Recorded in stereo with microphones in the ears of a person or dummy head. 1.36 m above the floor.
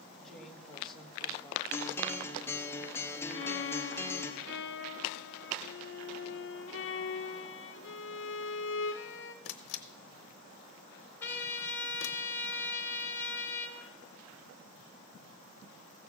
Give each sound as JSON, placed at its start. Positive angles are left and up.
{"t": 0.2, "sound": "a woman speaking", "side_deg": 5, "distance_m": 1.4}
{"t": 1.7, "sound": "a guitar", "side_deg": 10, "distance_m": 0.7}
{"t": 3.3, "sound": "a violin", "side_deg": 55, "distance_m": 0.6}
{"t": 9.4, "sound": "a camera shutter", "side_deg": 65, "distance_m": 0.8}
{"t": 11.2, "sound": "a trumpet", "side_deg": 15, "distance_m": 1.9}